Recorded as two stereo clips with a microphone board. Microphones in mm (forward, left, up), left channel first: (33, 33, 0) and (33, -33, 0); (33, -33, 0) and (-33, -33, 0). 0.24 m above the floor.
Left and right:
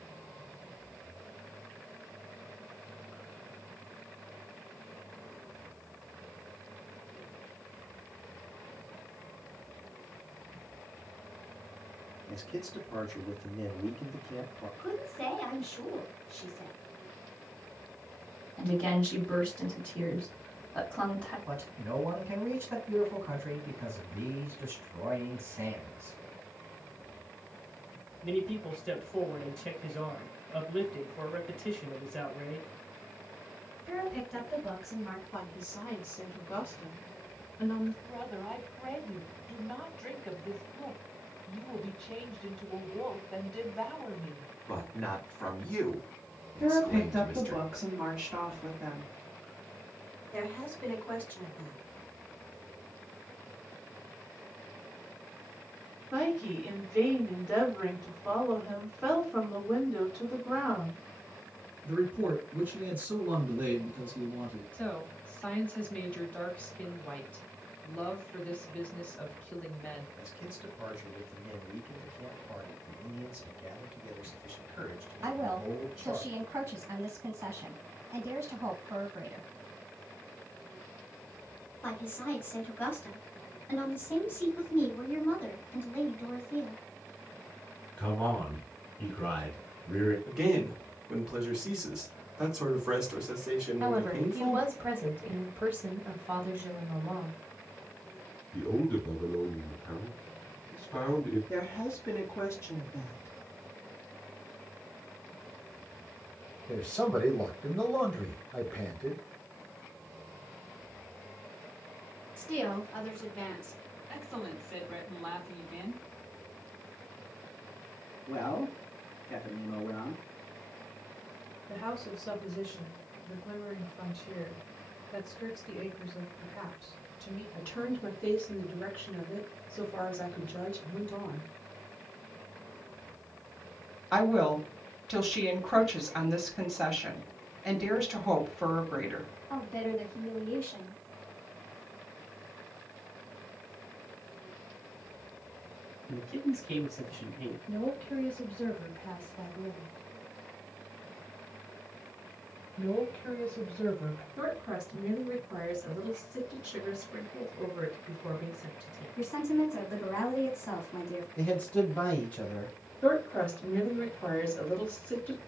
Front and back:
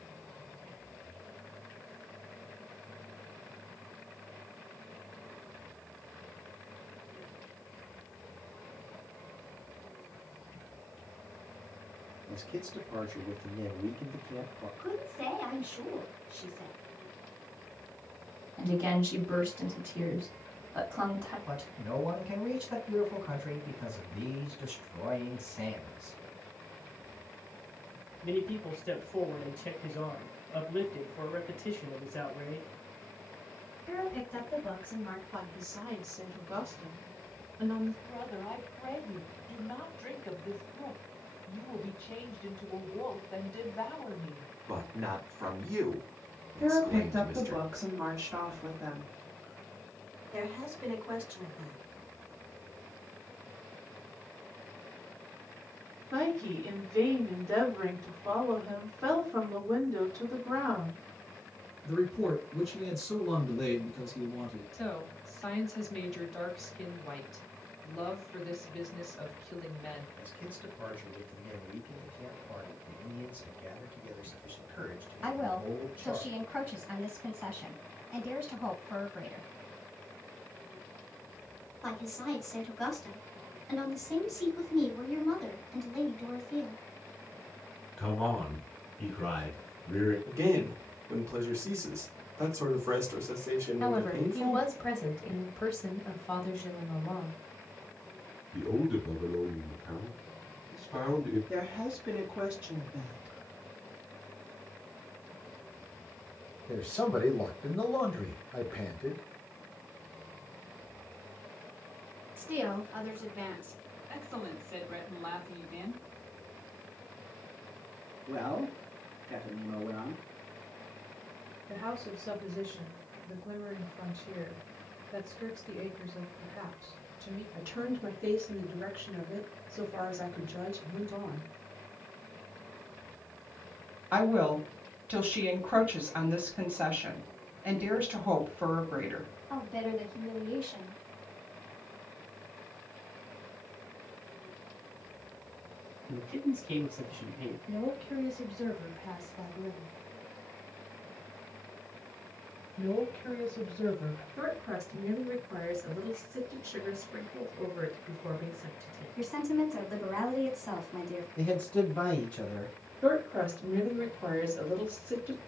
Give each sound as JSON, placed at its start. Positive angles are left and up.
{"t": 12.3, "sound": "a man speaking", "azimuth_deg": 175, "distance_m": 2.5}
{"t": 14.8, "sound": "a woman speaking", "azimuth_deg": 170, "distance_m": 1.4}
{"t": 18.6, "sound": "a woman speaking", "azimuth_deg": 150, "distance_m": 1.9}
{"t": 21.5, "sound": "a man speaking", "azimuth_deg": -125, "distance_m": 2.0}
{"t": 28.2, "sound": "a man speaking", "azimuth_deg": 25, "distance_m": 0.9}
{"t": 33.9, "sound": "a woman speaking", "azimuth_deg": -5, "distance_m": 1.5}
{"t": 35.3, "sound": "a woman speaking", "azimuth_deg": 140, "distance_m": 2.0}
{"t": 38.0, "sound": "a woman speaking", "azimuth_deg": 35, "distance_m": 1.4}
{"t": 44.7, "sound": "a man speaking", "azimuth_deg": 155, "distance_m": 1.7}
{"t": 46.6, "sound": "a woman speaking", "azimuth_deg": -170, "distance_m": 1.5}
{"t": 50.3, "sound": "a woman speaking", "azimuth_deg": 140, "distance_m": 1.8}
{"t": 56.1, "sound": "a woman speaking", "azimuth_deg": -175, "distance_m": 1.9}
{"t": 61.8, "sound": "a man speaking", "azimuth_deg": -95, "distance_m": 1.7}
{"t": 64.7, "sound": "a woman speaking", "azimuth_deg": 85, "distance_m": 0.9}
{"t": 70.2, "sound": "a man speaking", "azimuth_deg": -150, "distance_m": 1.5}
{"t": 75.2, "sound": "a woman speaking", "azimuth_deg": -125, "distance_m": 1.6}
{"t": 81.8, "sound": "a woman speaking", "azimuth_deg": 85, "distance_m": 1.5}
{"t": 88.0, "sound": "a man speaking", "azimuth_deg": 75, "distance_m": 1.7}
{"t": 90.2, "sound": "a man speaking", "azimuth_deg": -165, "distance_m": 1.5}
{"t": 93.8, "sound": "a woman speaking", "azimuth_deg": -80, "distance_m": 0.9}
{"t": 98.5, "sound": "a man speaking", "azimuth_deg": 100, "distance_m": 1.7}
{"t": 101.5, "sound": "a woman speaking", "azimuth_deg": 120, "distance_m": 2.5}
{"t": 106.7, "sound": "a man speaking", "azimuth_deg": 45, "distance_m": 1.3}
{"t": 112.4, "sound": "a woman speaking", "azimuth_deg": 150, "distance_m": 1.3}
{"t": 114.1, "sound": "a man speaking", "azimuth_deg": 180, "distance_m": 2.0}
{"t": 118.3, "sound": "a man speaking", "azimuth_deg": 135, "distance_m": 2.0}
{"t": 121.7, "sound": "a woman speaking", "azimuth_deg": 175, "distance_m": 2.0}
{"t": 127.5, "sound": "a woman speaking", "azimuth_deg": 145, "distance_m": 1.7}
{"t": 134.1, "sound": "a woman speaking", "azimuth_deg": -175, "distance_m": 1.1}
{"t": 139.5, "sound": "a woman speaking", "azimuth_deg": 115, "distance_m": 1.0}
{"t": 146.1, "sound": "a man speaking", "azimuth_deg": 180, "distance_m": 1.7}
{"t": 147.7, "sound": "a woman speaking", "azimuth_deg": 80, "distance_m": 1.1}
{"t": 152.8, "sound": "a woman speaking", "azimuth_deg": 50, "distance_m": 1.2}
{"t": 154.4, "sound": "a woman speaking", "azimuth_deg": -160, "distance_m": 1.9}
{"t": 159.2, "sound": "a woman speaking", "azimuth_deg": 100, "distance_m": 1.4}
{"t": 161.4, "sound": "a man speaking", "azimuth_deg": 45, "distance_m": 1.1}
{"t": 163.0, "sound": "a woman speaking", "azimuth_deg": 140, "distance_m": 1.2}